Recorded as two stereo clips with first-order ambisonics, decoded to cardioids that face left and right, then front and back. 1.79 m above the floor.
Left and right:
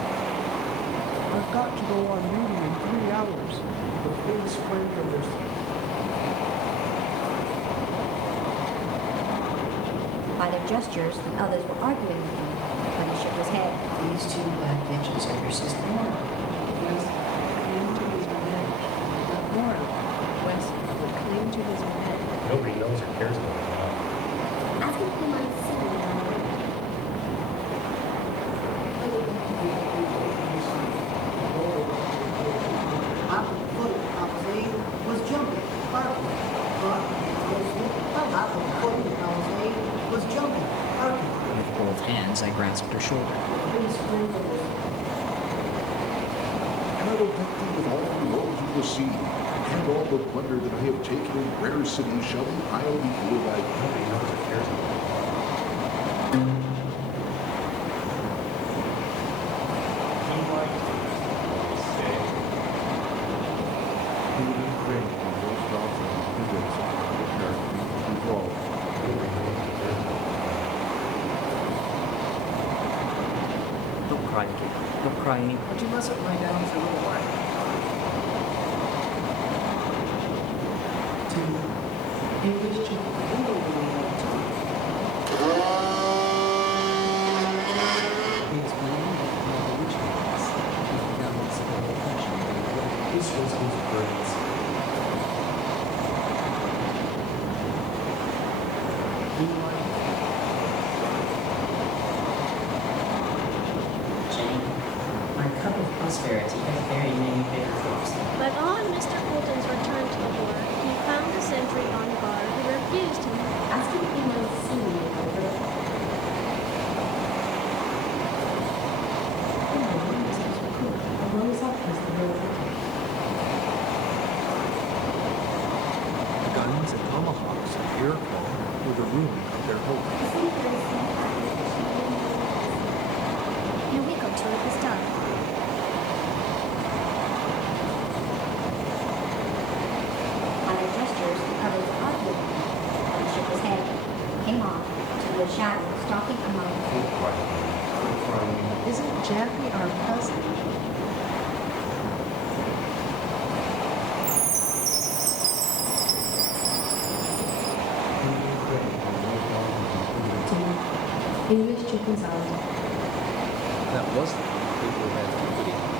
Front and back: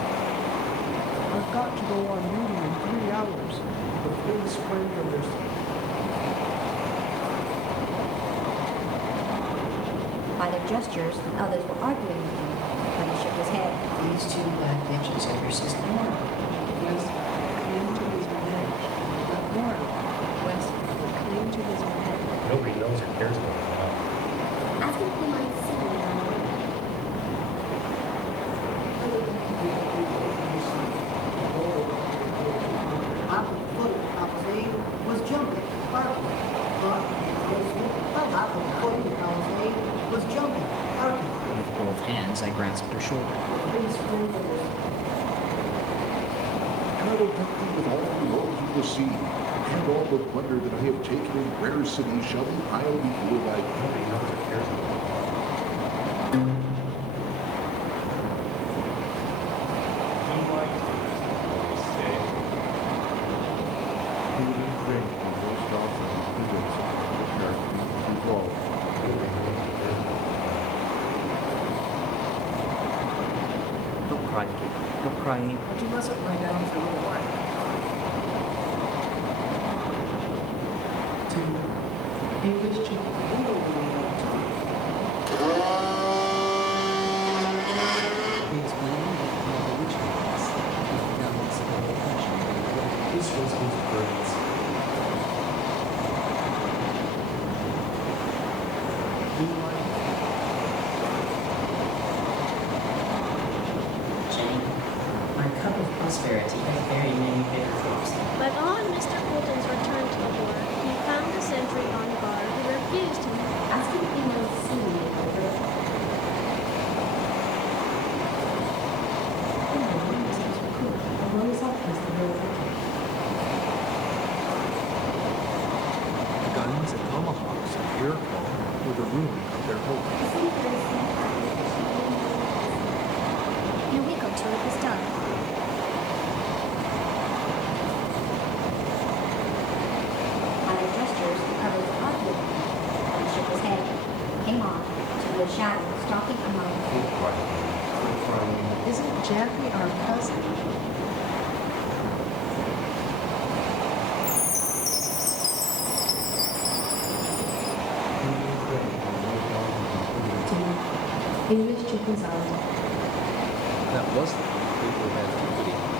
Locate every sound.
1.3 s a woman speaking: 75° right, 0.9 m
4.0 s a man speaking: 110° right, 5 m
10.4 s a woman speaking: 100° right, 1.2 m
14.0 s a man speaking: 25° right, 4 m
15.8 s a woman speaking: 150° right, 3.5 m
19.5 s a woman speaking: 100° left, 1.1 m
22.4 s a man speaking: 140° left, 1.8 m
24.8 s a woman speaking: 35° left, 4.5 m
28.9 s a man speaking: 10° right, 8.5 m
33.3 s a man speaking: 35° right, 3.5 m
38.3 s a man speaking: 35° left, 4 m
41.5 s a man speaking: 80° left, 1.4 m
43.5 s a man speaking: 80° right, 7.5 m
47.0 s a man speaking: 145° left, 1.5 m
53.7 s a man speaking: 45° left, 5 m
56.3 s a guitar: 40° left, 2.5 m
60.2 s a man speaking: 110° right, 5.5 m
64.4 s a man speaking: 20° right, 1.1 m
69.0 s a man speaking: 25° right, 4.5 m
74.1 s a man speaking: 90° left, 1.1 m
75.7 s a man speaking: 65° left, 2 m
81.3 s a woman speaking: 105° right, 6 m
83.2 s a woman speaking: 25° left, 3.5 m
85.3 s a blender: 80° right, 3 m
88.5 s a man speaking: 130° left, 0.9 m
93.1 s a man speaking: 95° left, 2.5 m
99.4 s a man speaking: 90° right, 1.0 m
104.3 s a woman speaking: 10° right, 7 m
108.4 s a woman speaking: 45° right, 0.8 m
113.7 s a woman speaking: 10° left, 6.5 m
119.7 s a woman speaking: 25° left, 8.5 m
126.5 s a man speaking: 95° right, 1.0 m
130.1 s a woman speaking: 90° right, 7.5 m
133.9 s a woman speaking: 135° right, 1.2 m
140.7 s a woman speaking: 50° right, 2.5 m
146.9 s a man speaking: 5° left, 5 m
148.8 s a woman speaking: 20° right, 1.5 m
154.2 s a chime: 60° right, 0.9 m
158.2 s a man speaking: 75° left, 5 m
160.5 s a woman speaking: 65° left, 2 m
163.9 s a man speaking: 140° right, 0.6 m